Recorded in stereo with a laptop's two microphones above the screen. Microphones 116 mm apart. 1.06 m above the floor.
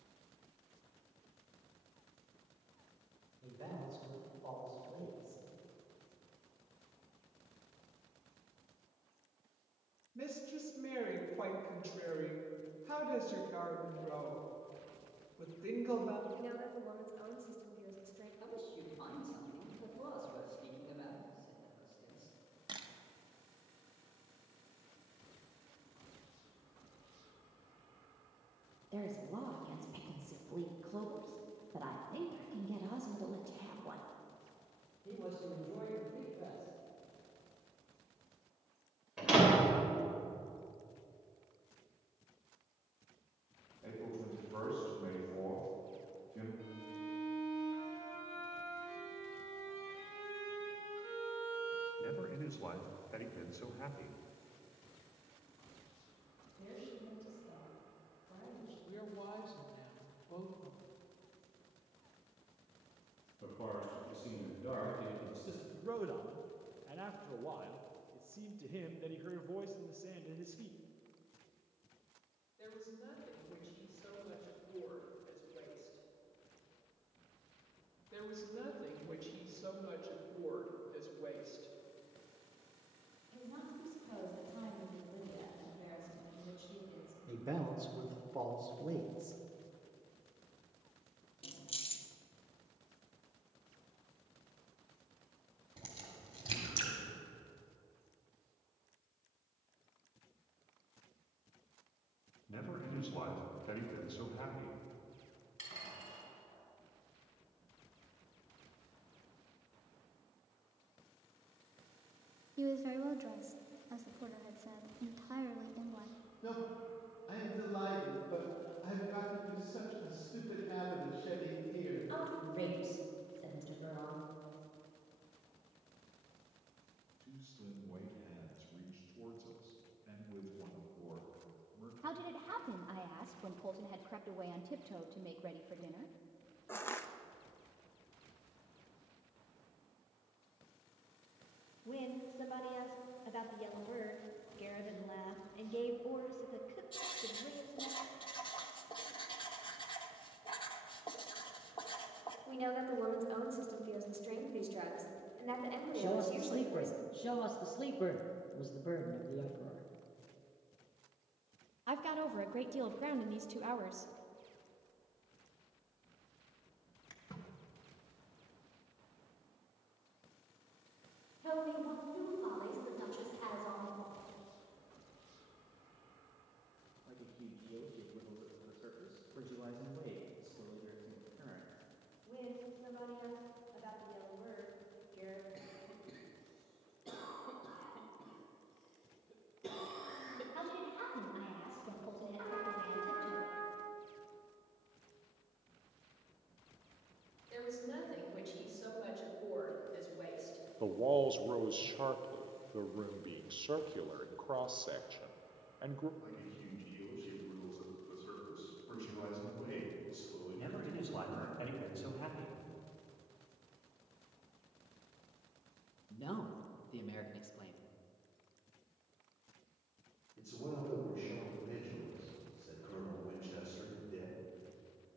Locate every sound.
3.4 s a man speaking: 40° right (ahead or behind), 4 m
10.2 s a woman speaking: 20° right (ahead or behind), 1.7 m
16.3 s a woman speaking: 20° right (ahead or behind), 1.6 m
18.4 s a man speaking: 45° left (ahead or behind), 2.5 m
22.7 s a camera shutter: 40° right (ahead or behind), 0.6 m
28.9 s a woman speaking: 25° right (ahead or behind), 0.7 m
35.0 s a man speaking: 25° left (ahead or behind), 3 m
39.2 s a door slam: 5° right (ahead or behind), 3 m
43.8 s a man speaking: 15° right (ahead or behind), 1.4 m
46.6 s a violin: 30° left (ahead or behind), 3 m
52.0 s a man speaking: 30° left (ahead or behind), 1.1 m
56.6 s a woman speaking: 15° left (ahead or behind), 4.5 m
58.9 s a woman speaking: 50° left (ahead or behind), 1.1 m
63.4 s a man speaking: 75° left (ahead or behind), 2 m
65.7 s a man speaking: 20° right (ahead or behind), 0.5 m
72.6 s a woman speaking: 20° left (ahead or behind), 3 m
78.1 s a woman speaking: 30° right (ahead or behind), 1.8 m
83.3 s a woman speaking: 50° right (ahead or behind), 3.5 m
87.3 s a man speaking: 25° right (ahead or behind), 0.9 m
91.4 s keys jangling: 55° left (ahead or behind), 0.6 m
95.8 s a crack: 50° right (ahead or behind), 1.7 m
102.5 s a man speaking: 45° left (ahead or behind), 1.5 m
105.6 s dishes clattering: 70° left (ahead or behind), 3 m
112.6 s a woman speaking: 25° right (ahead or behind), 0.7 m
116.4 s a man speaking: 45° left (ahead or behind), 1.6 m
122.1 s a woman speaking: 70° left (ahead or behind), 3.5 m
127.2 s a man speaking: 25° right (ahead or behind), 1.2 m
132.0 s a woman speaking: 25° right (ahead or behind), 0.5 m
136.7 s crushing: 20° left (ahead or behind), 0.5 m
141.8 s a woman speaking: 75° left (ahead or behind), 0.9 m
146.9 s writing: 45° left (ahead or behind), 0.8 m
152.5 s a woman speaking: 55° right (ahead or behind), 1.1 m
155.9 s a man speaking: 45° left (ahead or behind), 0.8 m
161.9 s a woman speaking: 70° right (ahead or behind), 0.6 m
167.1 s a splash: 35° left (ahead or behind), 1.0 m
171.4 s a woman speaking: 55° left (ahead or behind), 3 m
177.1 s a man speaking: 30° right (ahead or behind), 0.7 m
182.2 s a woman speaking: 30° right (ahead or behind), 3.5 m
185.5 s a cough: 5° left (ahead or behind), 1.3 m
190.5 s a woman speaking: 60° left (ahead or behind), 1.4 m
192.4 s a trumpet: 20° right (ahead or behind), 2 m
197.5 s a woman speaking: centre (ahead or behind), 3.5 m
200.8 s a man speaking: 45° right (ahead or behind), 0.6 m
206.2 s a man speaking: 35° left (ahead or behind), 3 m
210.6 s a man speaking: 55° left (ahead or behind), 1.8 m
216.1 s a man speaking: 50° left (ahead or behind), 0.9 m
220.4 s a man speaking: 25° left (ahead or behind), 3 m